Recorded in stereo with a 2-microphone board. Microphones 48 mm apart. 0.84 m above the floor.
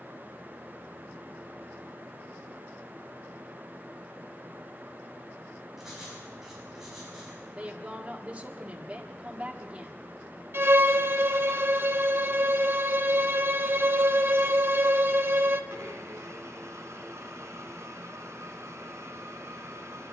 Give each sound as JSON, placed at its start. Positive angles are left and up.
{"t": 5.8, "sound": "writing", "side_deg": -5, "distance_m": 7.0}
{"t": 7.5, "sound": "a woman speaking", "side_deg": -30, "distance_m": 1.7}
{"t": 10.5, "sound": "a violin", "side_deg": -55, "distance_m": 1.4}
{"t": 15.7, "sound": "a blender", "side_deg": -80, "distance_m": 2.5}